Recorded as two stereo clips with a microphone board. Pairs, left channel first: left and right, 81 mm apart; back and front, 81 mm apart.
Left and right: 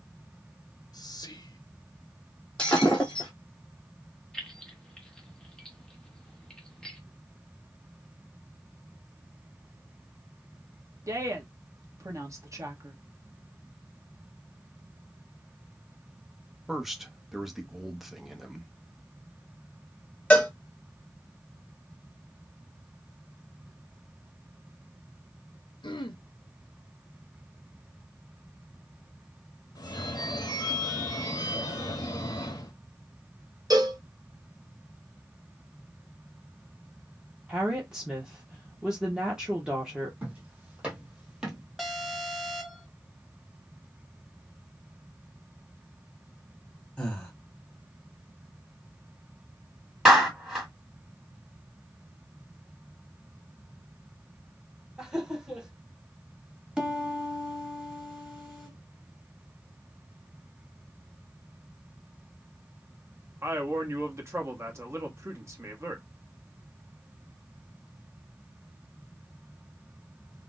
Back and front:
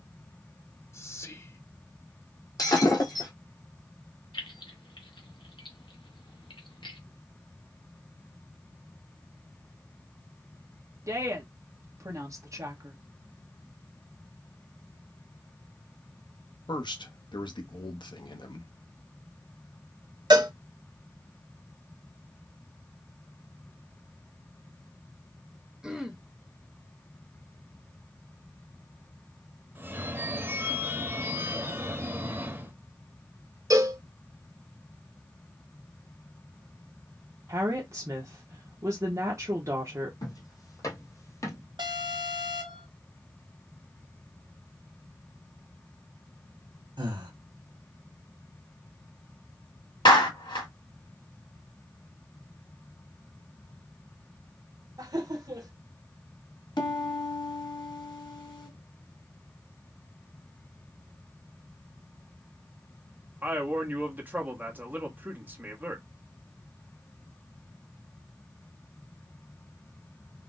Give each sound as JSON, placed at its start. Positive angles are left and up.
{"t": 0.9, "sound": "whispering", "azimuth_deg": 125, "distance_m": 0.7}
{"t": 2.6, "sound": "breaking glass", "azimuth_deg": 170, "distance_m": 1.7}
{"t": 4.3, "sound": "keys jangling", "azimuth_deg": 170, "distance_m": 0.8}
{"t": 11.1, "sound": "a woman speaking", "azimuth_deg": -45, "distance_m": 1.0}
{"t": 16.7, "sound": "a man speaking", "azimuth_deg": -175, "distance_m": 0.7}
{"t": 20.3, "sound": "a cowbell", "azimuth_deg": 15, "distance_m": 0.8}
{"t": 25.8, "sound": "throat clearing", "azimuth_deg": 80, "distance_m": 0.5}
{"t": 29.8, "sound": "a phone ringing", "azimuth_deg": 60, "distance_m": 0.6}
{"t": 33.7, "sound": "a cowbell", "azimuth_deg": -50, "distance_m": 0.7}
{"t": 37.5, "sound": "a woman speaking", "azimuth_deg": -10, "distance_m": 0.8}
{"t": 40.2, "sound": "footsteps", "azimuth_deg": -165, "distance_m": 1.8}
{"t": 41.8, "sound": "an alarm", "azimuth_deg": 0, "distance_m": 1.7}
{"t": 47.0, "sound": "breathing", "azimuth_deg": 10, "distance_m": 1.0}
{"t": 50.0, "sound": "a clap", "azimuth_deg": 180, "distance_m": 2.0}
{"t": 55.0, "sound": "laughter", "azimuth_deg": -5, "distance_m": 1.0}
{"t": 56.8, "sound": "a piano", "azimuth_deg": -170, "distance_m": 1.9}
{"t": 63.4, "sound": "a man speaking", "azimuth_deg": -55, "distance_m": 1.0}